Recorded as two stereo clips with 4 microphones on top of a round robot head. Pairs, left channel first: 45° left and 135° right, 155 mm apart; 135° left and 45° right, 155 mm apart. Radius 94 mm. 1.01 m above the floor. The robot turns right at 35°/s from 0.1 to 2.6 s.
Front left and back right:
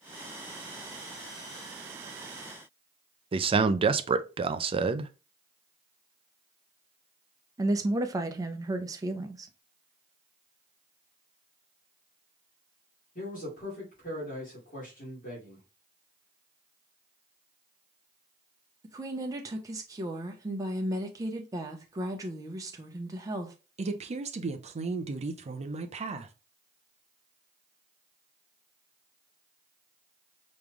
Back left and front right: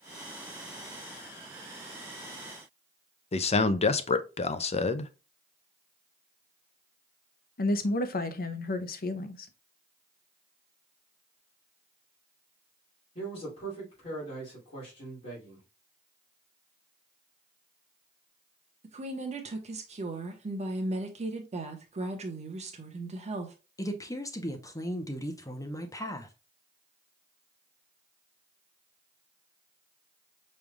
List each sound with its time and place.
3.3 s a man speaking: 175° left, 0.6 m
7.6 s a woman speaking: 155° left, 0.7 m
13.2 s a man speaking: 85° left, 2.5 m
18.8 s a woman speaking: 70° right, 1.0 m
23.8 s a woman speaking: 160° right, 0.8 m